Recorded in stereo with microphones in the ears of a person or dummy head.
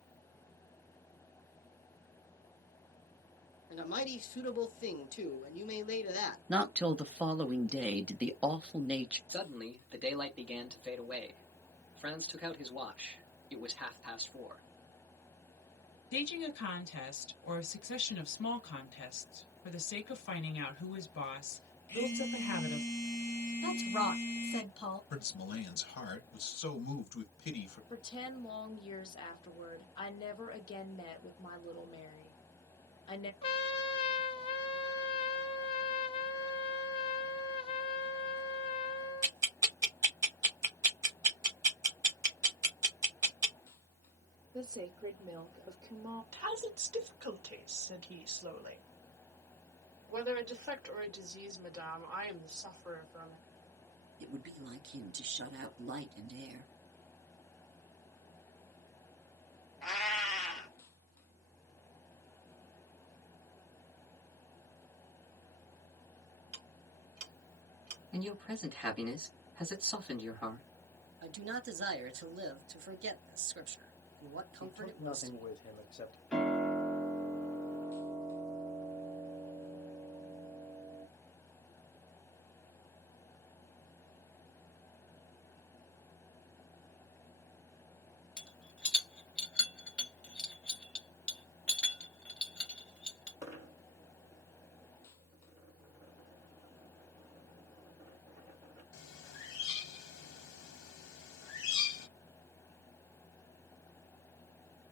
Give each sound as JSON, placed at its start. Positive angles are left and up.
{"t": 3.7, "sound": "a man speaking", "side_deg": 40, "distance_m": 0.8}
{"t": 6.5, "sound": "a woman speaking", "side_deg": -10, "distance_m": 0.7}
{"t": 9.3, "sound": "a man speaking", "side_deg": -10, "distance_m": 1.2}
{"t": 16.1, "sound": "a woman speaking", "side_deg": 70, "distance_m": 1.2}
{"t": 21.9, "sound": "a phone buzzing", "side_deg": 10, "distance_m": 1.2}
{"t": 23.6, "sound": "a woman speaking", "side_deg": 25, "distance_m": 1.3}
{"t": 25.1, "sound": "a man speaking", "side_deg": 55, "distance_m": 1.2}
{"t": 27.9, "sound": "a woman speaking", "side_deg": 25, "distance_m": 1.1}
{"t": 33.4, "sound": "a trumpet", "side_deg": 30, "distance_m": 0.8}
{"t": 39.2, "sound": "ticking", "side_deg": -15, "distance_m": 0.7}
{"t": 44.5, "sound": "a woman speaking", "side_deg": -15, "distance_m": 0.6}
{"t": 46.3, "sound": "a woman speaking", "side_deg": -40, "distance_m": 1.9}
{"t": 50.1, "sound": "a woman speaking", "side_deg": -20, "distance_m": 2.0}
{"t": 54.2, "sound": "a woman speaking", "side_deg": -50, "distance_m": 0.7}
{"t": 59.8, "sound": "a cat meowing", "side_deg": 0, "distance_m": 1.3}
{"t": 66.5, "sound": "ticking", "side_deg": -50, "distance_m": 2.0}
{"t": 68.1, "sound": "a man speaking", "side_deg": -10, "distance_m": 2.5}
{"t": 71.2, "sound": "a man speaking", "side_deg": -60, "distance_m": 0.8}
{"t": 74.6, "sound": "a man speaking", "side_deg": 25, "distance_m": 0.5}
{"t": 76.3, "sound": "a piano", "side_deg": 0, "distance_m": 1.2}
{"t": 88.4, "sound": "a rattle", "side_deg": 0, "distance_m": 1.0}
{"t": 93.4, "sound": "a dropped coin", "side_deg": -20, "distance_m": 2.5}
{"t": 98.9, "sound": "a bird", "side_deg": 70, "distance_m": 1.0}